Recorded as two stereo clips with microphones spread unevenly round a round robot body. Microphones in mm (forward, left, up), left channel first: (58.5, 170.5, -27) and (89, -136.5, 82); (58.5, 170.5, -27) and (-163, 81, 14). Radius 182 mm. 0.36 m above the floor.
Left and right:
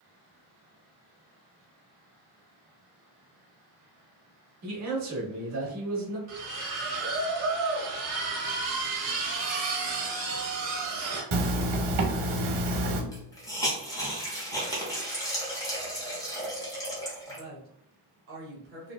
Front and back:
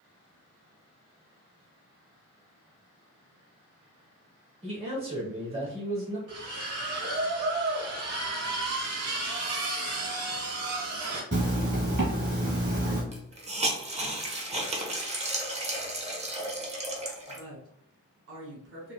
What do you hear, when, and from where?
4.6 s a man speaking: 95° right, 1.1 m
6.3 s a splash: 135° right, 0.9 m
11.3 s a zipper: 90° right, 0.8 m
13.1 s a hiss: 140° left, 0.8 m
17.3 s a woman speaking: 140° right, 1.4 m